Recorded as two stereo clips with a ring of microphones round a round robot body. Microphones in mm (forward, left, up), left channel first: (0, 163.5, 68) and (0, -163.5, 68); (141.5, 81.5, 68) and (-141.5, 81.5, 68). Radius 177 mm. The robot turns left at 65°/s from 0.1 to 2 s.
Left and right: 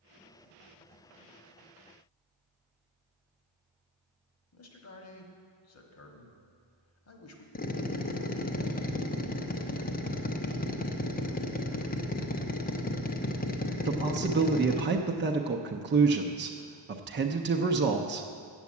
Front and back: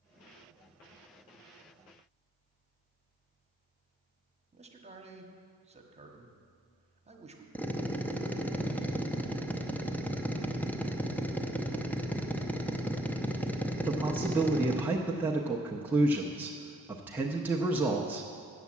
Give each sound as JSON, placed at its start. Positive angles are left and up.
{"t": 4.5, "sound": "a man speaking", "azimuth_deg": 115, "distance_m": 1.4}
{"t": 7.5, "sound": "a drill", "azimuth_deg": 75, "distance_m": 0.8}
{"t": 13.8, "sound": "a man speaking", "azimuth_deg": -100, "distance_m": 0.7}